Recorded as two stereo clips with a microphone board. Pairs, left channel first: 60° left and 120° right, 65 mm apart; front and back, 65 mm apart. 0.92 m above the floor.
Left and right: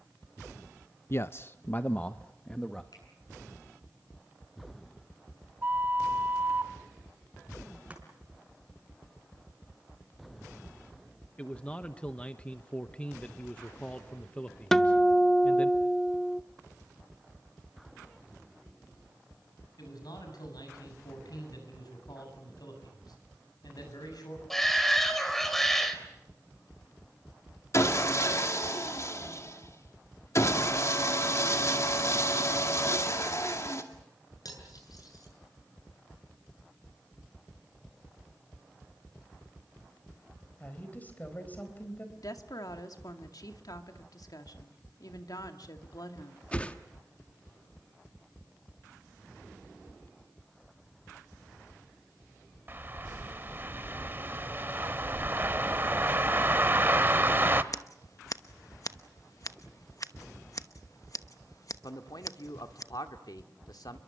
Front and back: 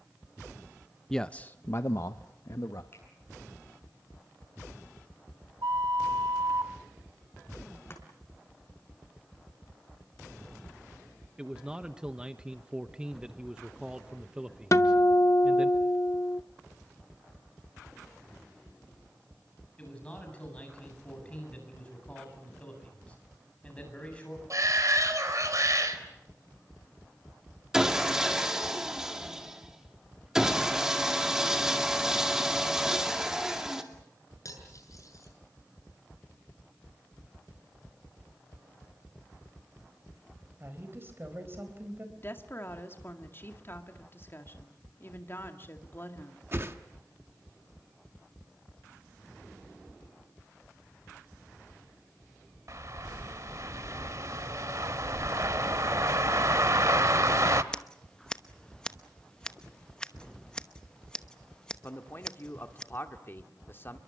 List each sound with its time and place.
1.1 s a man speaking: 80° left, 0.6 m; by 2.8 s 20° right, 1.2 m
2.9 s a finger snap: 50° left, 9 m
5.6 s a flute: straight behind, 1.7 m
7.9 s chopping: 50° right, 4.5 m
11.4 s a man speaking: 115° left, 1.0 m
14.7 s a guitar: 20° right, 0.7 m
19.8 s a man speaking: 70° left, 8 m
24.5 s a shout: 145° left, 4 m
27.7 s sawing: 100° left, 2.5 m
34.5 s cutlery clinking: 35° left, 8 m
40.6 s a woman speaking: 125° left, 4.5 m
42.1 s a woman speaking: 50° left, 2 m
46.5 s a whoosh: 130° left, 1.3 m
52.7 s a bird: 170° right, 1.0 m
57.7 s scissors: 75° left, 0.9 m
61.8 s a man speaking: 55° left, 1.9 m